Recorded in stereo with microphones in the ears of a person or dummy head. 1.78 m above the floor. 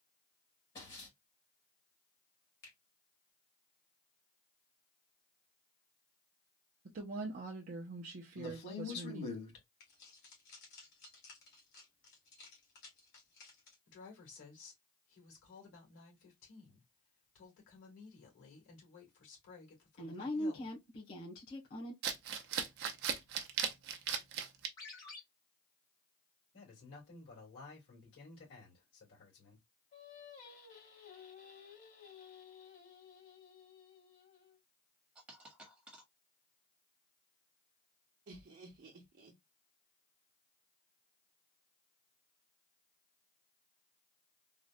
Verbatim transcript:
But the one auditor whom she feared the flame was, was removed. The driver says he was called about nine fifteen, told to come immediately and to wait for Sprague at the foot and of the mining hill. Camp began to take on a... That is nothing but a lie from beginning to end, said the herdsman.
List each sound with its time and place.
0.8 s footsteps: 20° left (ahead or behind), 1.8 m
2.6 s a finger snap: 55° left (ahead or behind), 1.5 m
6.8 s a woman speaking: 45° right (ahead or behind), 0.5 m
8.3 s a man speaking: 65° left (ahead or behind), 2 m
9.8 s keys jangling: 55° left (ahead or behind), 1.6 m
13.9 s a woman speaking: 75° left (ahead or behind), 2 m
20.0 s a woman speaking: 60° left (ahead or behind), 1.6 m
22.0 s crumpling: 60° right (ahead or behind), 0.6 m
24.8 s a ringtone: 15° left (ahead or behind), 0.7 m
26.5 s a man speaking: 80° left, 2.5 m
29.9 s singing: 55° left (ahead or behind), 2.5 m
35.1 s a dropped coin: 10° right (ahead or behind), 1.2 m
38.3 s laughter: 50° right (ahead or behind), 0.9 m